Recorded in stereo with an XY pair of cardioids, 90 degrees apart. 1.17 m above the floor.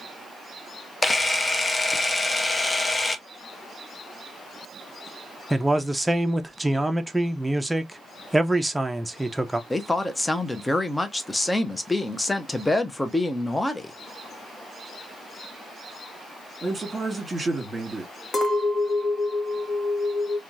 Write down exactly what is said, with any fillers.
It was the same with geometry, music, every science he took up. They thought it sounded very much the same as being sent to bed for being naughty. I'm surprised that you should have made it.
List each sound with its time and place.
1.0 s a camera shutter: 20° left, 0.6 m
5.5 s a man speaking: 10° right, 0.6 m
9.7 s a woman speaking: 15° left, 0.7 m
16.6 s a man speaking: 25° right, 1.5 m
18.3 s a clink: 35° left, 0.7 m